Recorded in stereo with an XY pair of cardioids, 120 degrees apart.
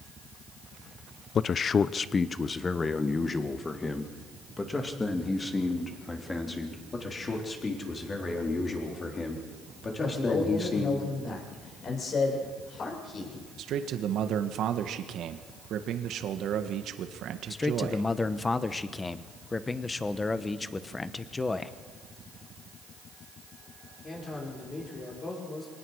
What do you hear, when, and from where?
1.4 s a man speaking: 45° left, 0.6 m; by 6.8 s 20° left, 3.5 m
6.9 s a man speaking: 30° left, 4 m
10.0 s a man speaking: 45° left, 7 m
13.6 s a man speaking: 60° right, 1.6 m
17.5 s a man speaking: 20° left, 1.2 m
24.0 s a man speaking: 35° left, 6 m